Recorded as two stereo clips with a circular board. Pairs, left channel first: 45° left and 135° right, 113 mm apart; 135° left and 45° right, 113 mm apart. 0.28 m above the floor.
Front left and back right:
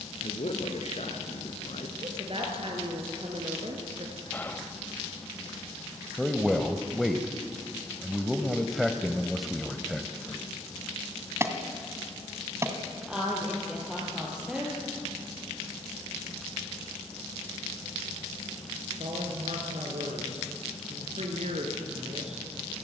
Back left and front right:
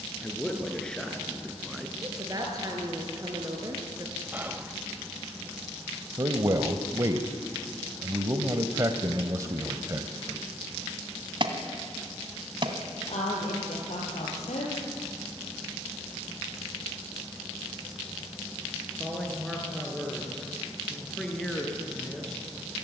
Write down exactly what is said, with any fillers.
It would like a shack kind of vibe. So that time you're coming over? Very well, wait. And we will not attack them unless we are attacked first. Ah, uh, the hot house. Falling marks on our road. In three years,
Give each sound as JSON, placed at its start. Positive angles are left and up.
{"t": 0.2, "sound": "a man speaking", "azimuth_deg": 55, "distance_m": 4.0}
{"t": 2.0, "sound": "a woman speaking", "azimuth_deg": -100, "distance_m": 4.5}
{"t": 4.3, "sound": "whispering", "azimuth_deg": 0, "distance_m": 1.0}
{"t": 6.2, "sound": "a man speaking", "azimuth_deg": -45, "distance_m": 1.2}
{"t": 11.4, "sound": "an alarm", "azimuth_deg": -75, "distance_m": 2.0}
{"t": 13.1, "sound": "a woman speaking", "azimuth_deg": 140, "distance_m": 7.0}
{"t": 19.0, "sound": "a man speaking", "azimuth_deg": -140, "distance_m": 5.0}